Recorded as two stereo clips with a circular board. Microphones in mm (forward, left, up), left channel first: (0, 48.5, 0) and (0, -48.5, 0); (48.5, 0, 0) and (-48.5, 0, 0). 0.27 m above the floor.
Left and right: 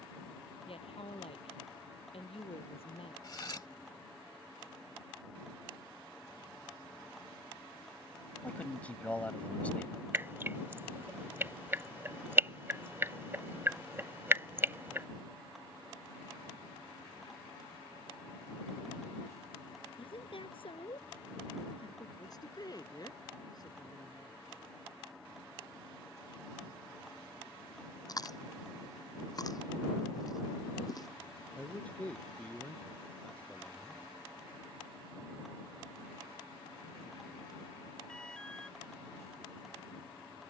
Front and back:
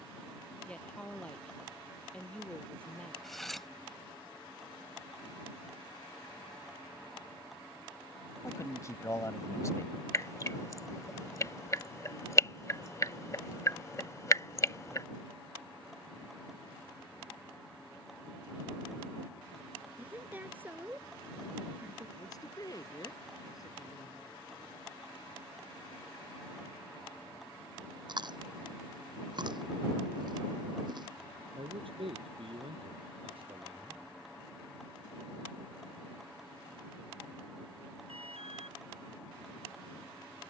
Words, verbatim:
Yet all liked her, and Yule was not. Why couldn't you keep it all out of the newspaper? Isn't that so? But what's the pay, dear? Said the landlord. By which gate do you enter? Asked the landlord.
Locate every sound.
0.7 s a woman speaking: 80° left
3.2 s cutlery clinking: 85° left
8.4 s a man speaking: 25° left
10.1 s dripping: 35° right
20.0 s a woman speaking: 110° left
22.2 s a woman speaking: 45° left
28.1 s chewing: 140° left
31.6 s a man speaking: 165° left
38.1 s an alarm: 175° left